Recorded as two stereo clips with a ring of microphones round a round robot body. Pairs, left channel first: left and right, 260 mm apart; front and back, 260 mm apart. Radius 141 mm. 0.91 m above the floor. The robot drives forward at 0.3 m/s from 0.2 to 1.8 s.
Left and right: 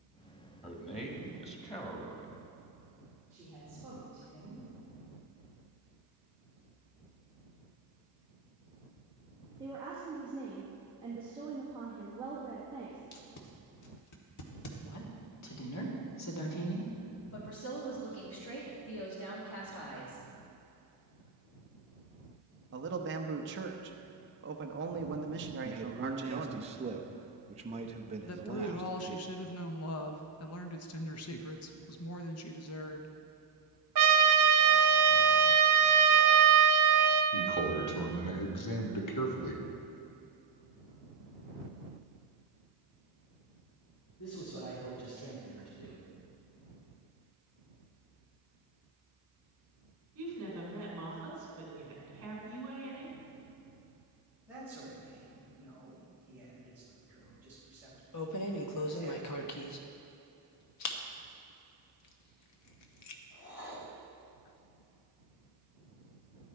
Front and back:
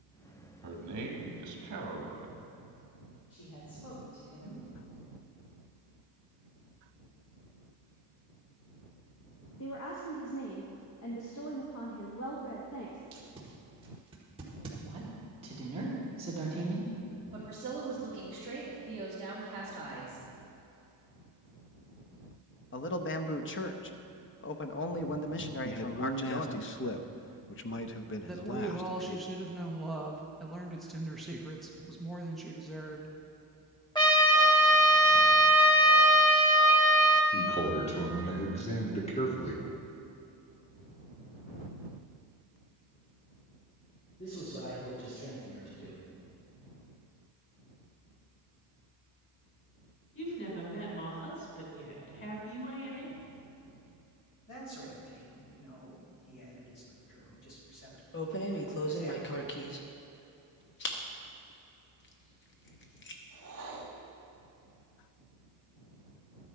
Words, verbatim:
Her name is Caroline. They were asking his name and bestowing upon him well-bred thanks. What? To dinner? Said D'Artagnan. But Priscilla was looking straight at Theo's downcast eyes. A little bamboo church, open only when the missionaries He had one nasty slip, which might have been his last. That believe all she should have known love and learned its tender secrets was more than she deserved. He called her to him and examined it carefully. This was what I hoped to strengthen her to do. You've never met my husband yet, have you, Annie? That sort of thing. No, he added his clear note just perceptibly. Opening and closing my card keys.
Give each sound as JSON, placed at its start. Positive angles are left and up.
{"t": 0.6, "sound": "a man speaking", "azimuth_deg": 155, "distance_m": 1.7}
{"t": 3.3, "sound": "a woman speaking", "azimuth_deg": -10, "distance_m": 2.5}
{"t": 9.6, "sound": "a woman speaking", "azimuth_deg": -15, "distance_m": 1.4}
{"t": 13.1, "sound": "tape being pulled", "azimuth_deg": 105, "distance_m": 1.4}
{"t": 14.8, "sound": "a woman speaking", "azimuth_deg": 110, "distance_m": 1.8}
{"t": 17.3, "sound": "a woman speaking", "azimuth_deg": 110, "distance_m": 2.0}
{"t": 22.7, "sound": "a man speaking", "azimuth_deg": -40, "distance_m": 0.9}
{"t": 25.6, "sound": "a man speaking", "azimuth_deg": -25, "distance_m": 0.7}
{"t": 28.2, "sound": "a woman speaking", "azimuth_deg": 90, "distance_m": 0.8}
{"t": 34.0, "sound": "a trumpet", "azimuth_deg": -70, "distance_m": 1.3}
{"t": 37.3, "sound": "a man speaking", "azimuth_deg": 70, "distance_m": 1.4}
{"t": 44.2, "sound": "a man speaking", "azimuth_deg": 65, "distance_m": 2.5}
{"t": 50.1, "sound": "a woman speaking", "azimuth_deg": -45, "distance_m": 4.5}
{"t": 54.5, "sound": "a man speaking", "azimuth_deg": -5, "distance_m": 4.5}
{"t": 58.1, "sound": "keys jangling", "azimuth_deg": 55, "distance_m": 0.8}
{"t": 63.3, "sound": "a whoosh", "azimuth_deg": 140, "distance_m": 2.0}